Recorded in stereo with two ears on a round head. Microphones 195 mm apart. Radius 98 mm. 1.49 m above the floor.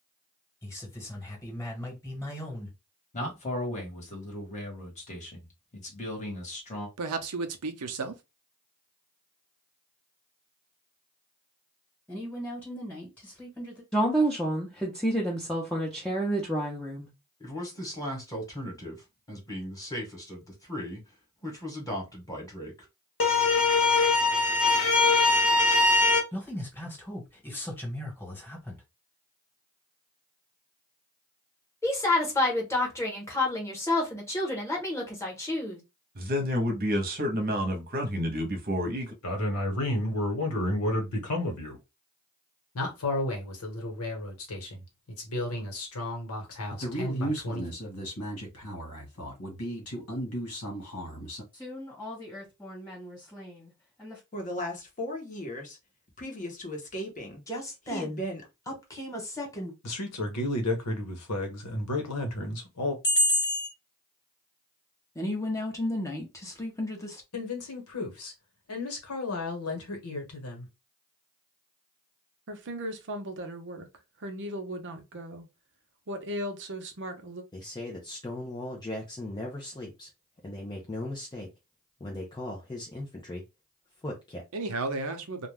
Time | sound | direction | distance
0.6 | a man speaking | 10° left (ahead or behind) | 1.3 m
3.1 | a man speaking | 35° left (ahead or behind) | 1.3 m
7.0 | a man speaking | 80° right | 0.6 m
12.1 | a woman speaking | 10° left (ahead or behind) | 1.3 m
13.9 | a woman speaking | 5° left (ahead or behind) | 0.6 m
17.4 | a man speaking | 15° left (ahead or behind) | 1.0 m
23.2 | a violin | 60° left (ahead or behind) | 0.9 m
26.3 | a man speaking | 10° left (ahead or behind) | 1.4 m
31.8 | a woman speaking | 15° left (ahead or behind) | 1.2 m
36.1 | a man speaking | 40° right (ahead or behind) | 0.9 m
39.2 | a man speaking | 75° left (ahead or behind) | 1.3 m
42.8 | a man speaking | 75° left (ahead or behind) | 1.2 m
46.7 | a man speaking | 75° left (ahead or behind) | 1.5 m
51.5 | a woman speaking | 10° left (ahead or behind) | 1.5 m
54.3 | a woman speaking | 35° left (ahead or behind) | 1.0 m
57.5 | a woman speaking | 15° left (ahead or behind) | 1.1 m
59.8 | a man speaking | 80° left | 1.0 m
63.0 | a bell | 50° left (ahead or behind) | 1.5 m
65.2 | a woman speaking | 15° left (ahead or behind) | 0.8 m
67.3 | a woman speaking | 75° left (ahead or behind) | 1.3 m
72.5 | a woman speaking | 55° right (ahead or behind) | 0.7 m
77.5 | a man speaking | 20° left (ahead or behind) | 0.5 m
84.5 | a man speaking | 70° right (ahead or behind) | 0.7 m